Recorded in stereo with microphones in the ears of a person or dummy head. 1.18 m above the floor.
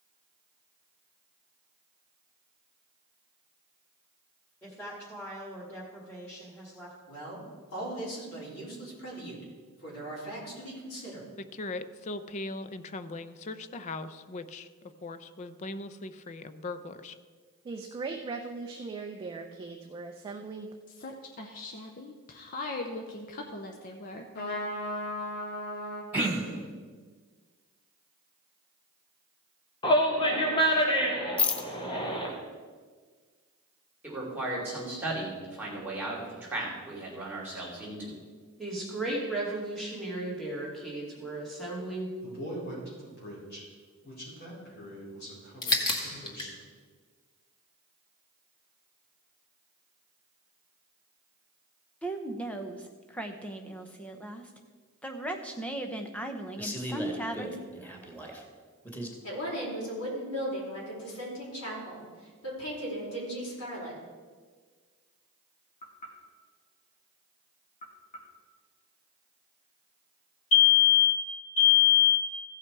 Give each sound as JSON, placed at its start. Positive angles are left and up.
{"t": 4.6, "sound": "a woman speaking", "side_deg": 5, "distance_m": 1.7}
{"t": 7.1, "sound": "a man speaking", "side_deg": 80, "distance_m": 4.0}
{"t": 11.4, "sound": "a woman speaking", "side_deg": 35, "distance_m": 0.5}
{"t": 17.6, "sound": "a woman speaking", "side_deg": -20, "distance_m": 0.5}
{"t": 20.9, "sound": "a woman speaking", "side_deg": 40, "distance_m": 0.7}
{"t": 24.4, "sound": "a trumpet", "side_deg": 55, "distance_m": 1.3}
{"t": 26.1, "sound": "throat clearing", "side_deg": -10, "distance_m": 1.6}
{"t": 29.8, "sound": "a shout", "side_deg": 30, "distance_m": 1.4}
{"t": 31.4, "sound": "a rattle", "side_deg": 5, "distance_m": 0.6}
{"t": 34.0, "sound": "a man speaking", "side_deg": -5, "distance_m": 2.5}
{"t": 38.6, "sound": "a woman speaking", "side_deg": 10, "distance_m": 2.5}
{"t": 42.2, "sound": "a man speaking", "side_deg": 60, "distance_m": 4.5}
{"t": 45.6, "sound": "a crack", "side_deg": 25, "distance_m": 1.7}
{"t": 52.0, "sound": "a woman speaking", "side_deg": 15, "distance_m": 0.8}
{"t": 56.6, "sound": "a man speaking", "side_deg": 10, "distance_m": 2.0}
{"t": 59.2, "sound": "a woman speaking", "side_deg": 85, "distance_m": 4.5}
{"t": 65.8, "sound": "knocking", "side_deg": 45, "distance_m": 1.8}
{"t": 70.5, "sound": "a fire alarm", "side_deg": 70, "distance_m": 5.5}